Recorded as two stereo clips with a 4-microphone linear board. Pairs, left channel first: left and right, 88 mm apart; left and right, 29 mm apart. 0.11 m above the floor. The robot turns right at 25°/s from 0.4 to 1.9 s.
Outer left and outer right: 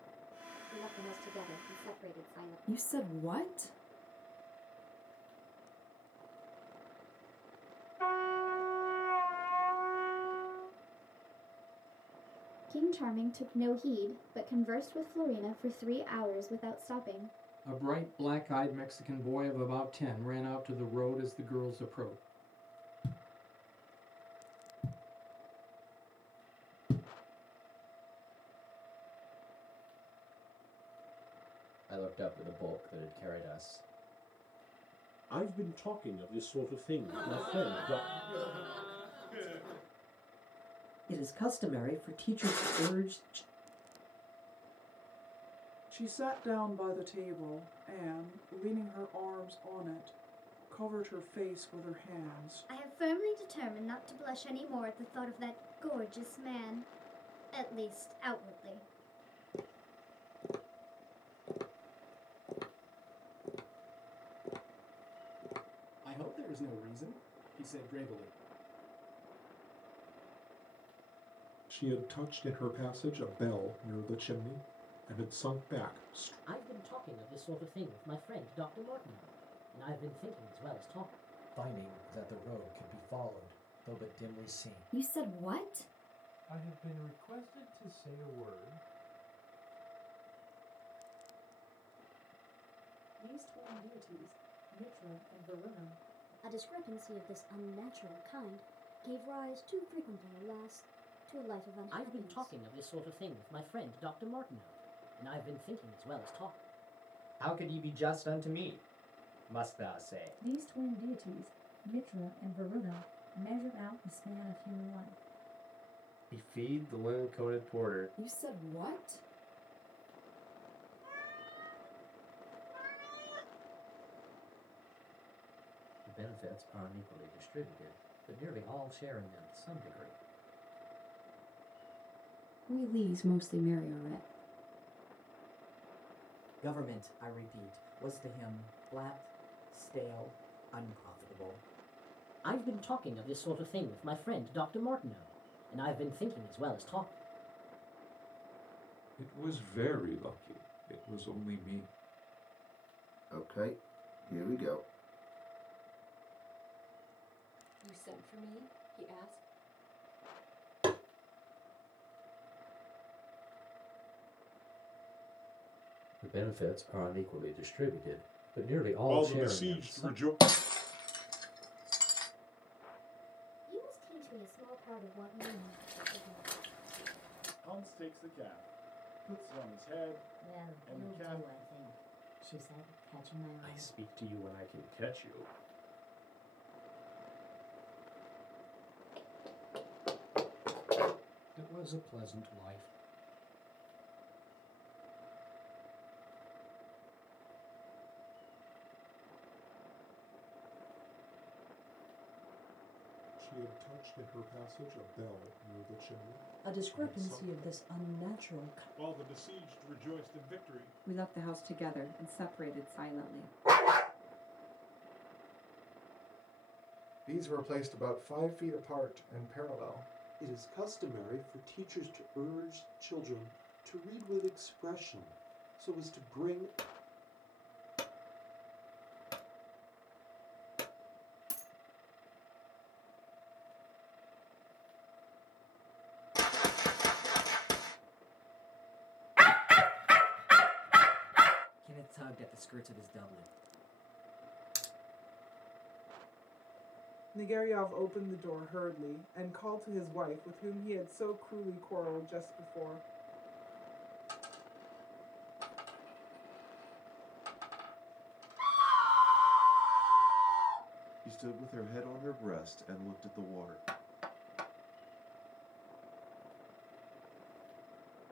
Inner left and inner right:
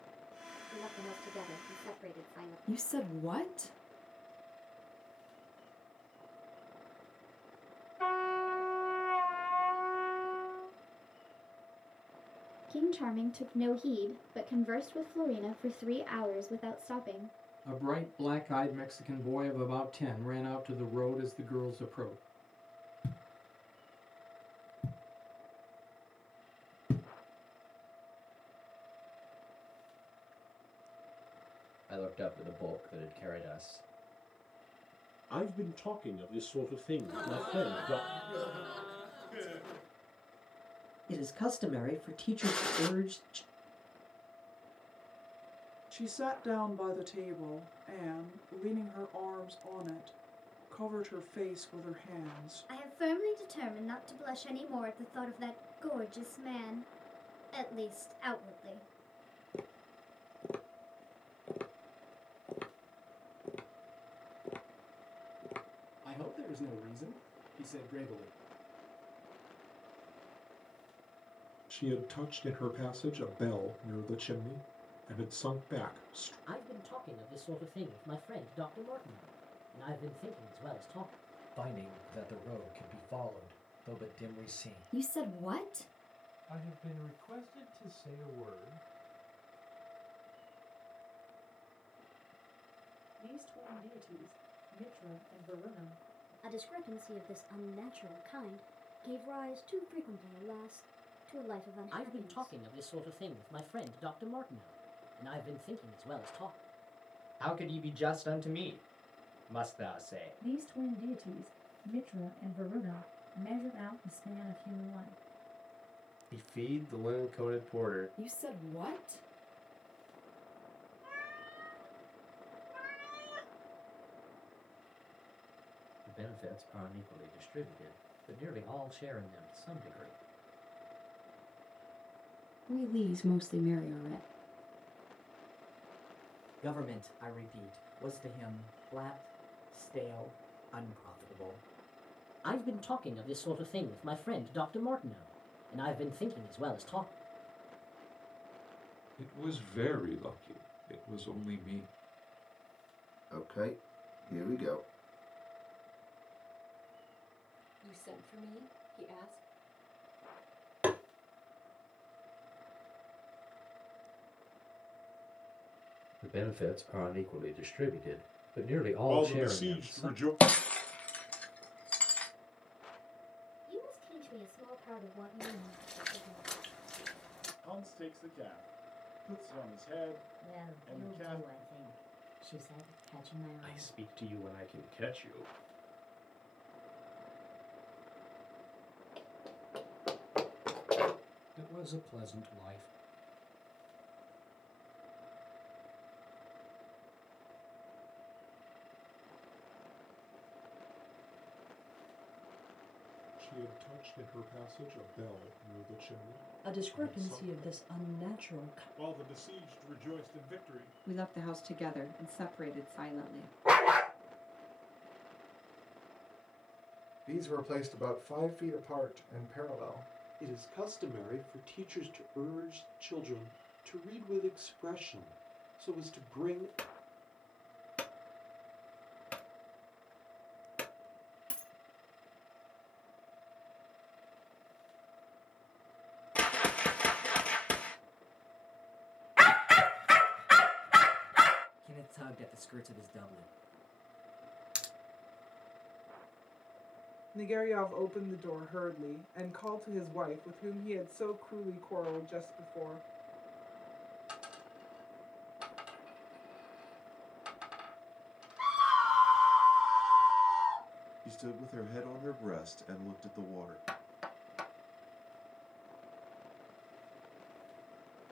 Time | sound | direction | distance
0.7 | a woman speaking | 25° right (ahead or behind) | 2 m
2.7 | a woman speaking | 25° left (ahead or behind) | 1.2 m
8.0 | a trumpet | 20° left (ahead or behind) | 2.5 m
12.7 | a woman speaking | 30° right (ahead or behind) | 1.4 m
17.6 | a man speaking | centre (ahead or behind) | 2 m
23.0 | a thud | 65° left (ahead or behind) | 0.9 m
31.9 | a man speaking | 45° right (ahead or behind) | 2.5 m
35.3 | a man speaking | 30° left (ahead or behind) | 1.9 m
37.0 | laughter | 15° right (ahead or behind) | 1.1 m
41.1 | a man speaking | 25° left (ahead or behind) | 1.2 m
42.4 | a gunshot | 30° left (ahead or behind) | 0.9 m
45.9 | a woman speaking | 20° right (ahead or behind) | 1.2 m
52.7 | a woman speaking | 5° left (ahead or behind) | 1.2 m
59.5 | tapping | 50° left (ahead or behind) | 0.5 m
66.0 | a man speaking | centre (ahead or behind) | 2.5 m
71.7 | a man speaking | 20° left (ahead or behind) | 1.3 m
76.5 | a man speaking | 10° right (ahead or behind) | 1.2 m
81.6 | a man speaking | 45° left (ahead or behind) | 1.5 m
84.9 | a woman speaking | 20° left (ahead or behind) | 1.3 m
86.5 | a man speaking | 25° left (ahead or behind) | 2 m
93.2 | a woman speaking | 50° right (ahead or behind) | 2.5 m
96.4 | a woman speaking | 45° right (ahead or behind) | 1.4 m
101.9 | a man speaking | 15° right (ahead or behind) | 1.2 m
107.4 | a man speaking | 30° right (ahead or behind) | 1.6 m
110.4 | a woman speaking | 30° right (ahead or behind) | 1.6 m
116.3 | a man speaking | 15° right (ahead or behind) | 1.6 m
118.2 | a woman speaking | 50° right (ahead or behind) | 2.0 m
121.0 | a cat meowing | 50° right (ahead or behind) | 2.5 m
126.1 | a man speaking | 30° right (ahead or behind) | 1.4 m
132.7 | a woman speaking | 25° left (ahead or behind) | 2.0 m
136.6 | a man speaking | 35° left (ahead or behind) | 1.5 m
142.4 | a man speaking | 15° left (ahead or behind) | 1.4 m
149.2 | a man speaking | 30° left (ahead or behind) | 1.3 m
153.3 | a man speaking | 20° left (ahead or behind) | 1.1 m
157.8 | a woman speaking | centre (ahead or behind) | 2 m
160.8 | tapping | 70° right (ahead or behind) | 0.6 m
166.2 | a man speaking | 40° right (ahead or behind) | 2.5 m
169.1 | a man speaking | centre (ahead or behind) | 1.1 m
170.4 | breaking glass | 55° left (ahead or behind) | 0.5 m
173.7 | a woman speaking | 45° right (ahead or behind) | 2.5 m
175.4 | a splash | 20° left (ahead or behind) | 1.2 m
177.6 | a man speaking | 20° left (ahead or behind) | 1.4 m
180.4 | a woman speaking | 35° right (ahead or behind) | 2 m
183.6 | a man speaking | 35° right (ahead or behind) | 1.3 m
189.2 | running footsteps | 20° right (ahead or behind) | 1.4 m
191.6 | a man speaking | 15° right (ahead or behind) | 1.4 m
203.4 | a man speaking | 40° right (ahead or behind) | 2.5 m
206.6 | a woman speaking | 40° right (ahead or behind) | 2.5 m
209.0 | a man speaking | 15° right (ahead or behind) | 1.2 m
211.1 | a woman speaking | 25° left (ahead or behind) | 1.2 m
213.7 | a dog barking | 40° right (ahead or behind) | 1.3 m
217.3 | a man speaking | 5° right (ahead or behind) | 2.0 m
220.4 | a man speaking | 45° right (ahead or behind) | 2 m
226.8 | a clunk | 50° left (ahead or behind) | 0.8 m
231.5 | a dropped coin | 40° left (ahead or behind) | 1.0 m
236.3 | a whoosh | 50° left (ahead or behind) | 0.8 m
239.4 | a dog barking | 10° right (ahead or behind) | 0.6 m
241.8 | a man speaking | 5° left (ahead or behind) | 1.2 m
244.8 | a pop | 40° right (ahead or behind) | 1.0 m
247.3 | a woman speaking | 35° left (ahead or behind) | 1.4 m
254.3 | a dropped coin | 35° right (ahead or behind) | 2 m
258.6 | a scream | 20° right (ahead or behind) | 1.5 m
261.2 | a man speaking | 15° left (ahead or behind) | 1.1 m
263.9 | knocking | 10° right (ahead or behind) | 1.3 m